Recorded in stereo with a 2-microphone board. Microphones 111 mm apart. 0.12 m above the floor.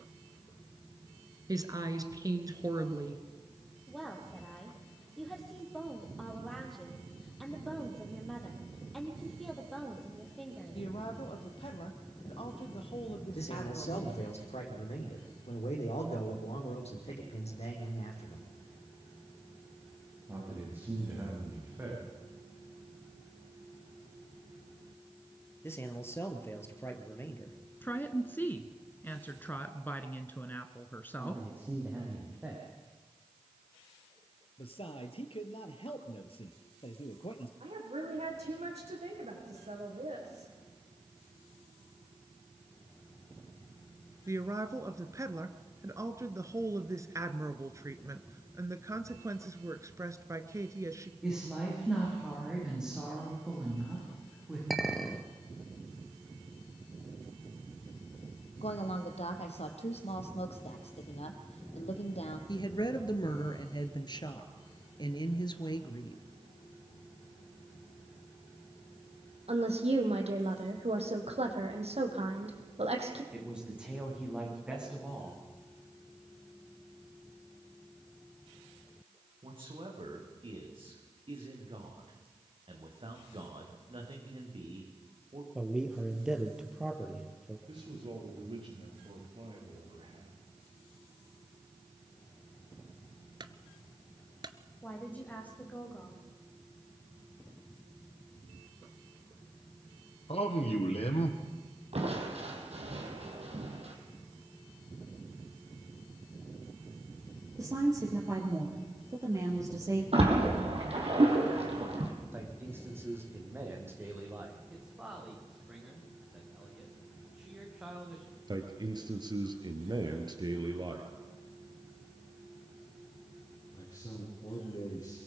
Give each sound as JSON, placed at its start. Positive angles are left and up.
{"t": 1.5, "sound": "a woman speaking", "side_deg": -35, "distance_m": 1.9}
{"t": 3.9, "sound": "a woman speaking", "side_deg": 0, "distance_m": 4.5}
{"t": 10.7, "sound": "a woman speaking", "side_deg": 55, "distance_m": 3.5}
{"t": 13.3, "sound": "a man speaking", "side_deg": 75, "distance_m": 5.5}
{"t": 20.3, "sound": "a man speaking", "side_deg": -25, "distance_m": 9.5}
{"t": 25.6, "sound": "a man speaking", "side_deg": 20, "distance_m": 2.5}
{"t": 27.8, "sound": "a woman speaking", "side_deg": 20, "distance_m": 1.2}
{"t": 31.2, "sound": "a man speaking", "side_deg": -20, "distance_m": 5.0}
{"t": 34.6, "sound": "a man speaking", "side_deg": 60, "distance_m": 2.5}
{"t": 37.6, "sound": "a woman speaking", "side_deg": -80, "distance_m": 7.5}
{"t": 44.3, "sound": "a woman speaking", "side_deg": -30, "distance_m": 1.3}
{"t": 51.2, "sound": "a woman speaking", "side_deg": -5, "distance_m": 7.5}
{"t": 54.7, "sound": "a clink", "side_deg": 0, "distance_m": 1.9}
{"t": 58.6, "sound": "a woman speaking", "side_deg": 70, "distance_m": 3.5}
{"t": 62.5, "sound": "a woman speaking", "side_deg": 40, "distance_m": 1.8}
{"t": 69.5, "sound": "a woman speaking", "side_deg": -70, "distance_m": 4.0}
{"t": 73.3, "sound": "a man speaking", "side_deg": -10, "distance_m": 9.0}
{"t": 79.4, "sound": "a man speaking", "side_deg": -55, "distance_m": 6.5}
{"t": 85.5, "sound": "a man speaking", "side_deg": -5, "distance_m": 3.0}
{"t": 87.7, "sound": "a man speaking", "side_deg": -55, "distance_m": 9.5}
{"t": 93.4, "sound": "a clunk", "side_deg": -45, "distance_m": 1.0}
{"t": 94.8, "sound": "a woman speaking", "side_deg": 15, "distance_m": 6.0}
{"t": 100.3, "sound": "a man speaking", "side_deg": 65, "distance_m": 4.0}
{"t": 101.9, "sound": "crushing", "side_deg": -70, "distance_m": 3.5}
{"t": 107.6, "sound": "a woman speaking", "side_deg": -30, "distance_m": 3.0}
{"t": 110.1, "sound": "a splash", "side_deg": -65, "distance_m": 4.5}
{"t": 112.3, "sound": "a man speaking", "side_deg": -20, "distance_m": 5.5}
{"t": 114.7, "sound": "a man speaking", "side_deg": -10, "distance_m": 7.0}
{"t": 118.5, "sound": "a man speaking", "side_deg": -40, "distance_m": 2.5}
{"t": 123.7, "sound": "a man speaking", "side_deg": 40, "distance_m": 9.5}